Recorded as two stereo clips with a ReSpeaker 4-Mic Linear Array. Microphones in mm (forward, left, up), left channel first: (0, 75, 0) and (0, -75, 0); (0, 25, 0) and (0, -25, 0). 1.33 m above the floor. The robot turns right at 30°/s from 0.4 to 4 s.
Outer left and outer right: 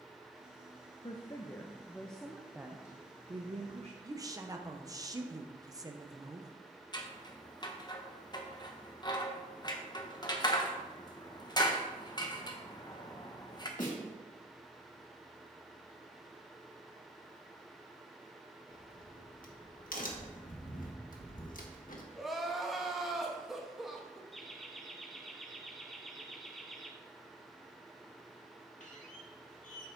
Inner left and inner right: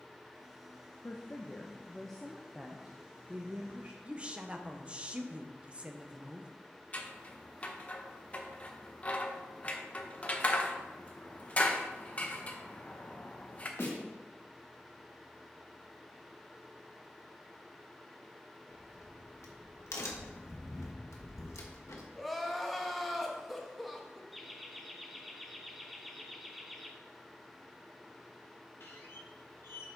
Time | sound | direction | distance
1.0 | a woman speaking | 145° left | 0.7 m
4.0 | a woman speaking | 25° right (ahead or behind) | 0.8 m
6.9 | scissors | 30° left (ahead or behind) | 0.9 m
13.8 | a snare drum | 65° left (ahead or behind) | 2.5 m
18.7 | a crack | 80° left | 1.4 m
22.1 | crying | centre (ahead or behind) | 1.0 m
24.3 | laughter | centre (ahead or behind) | 0.5 m
28.8 | a squeak | 60° left (ahead or behind) | 1.6 m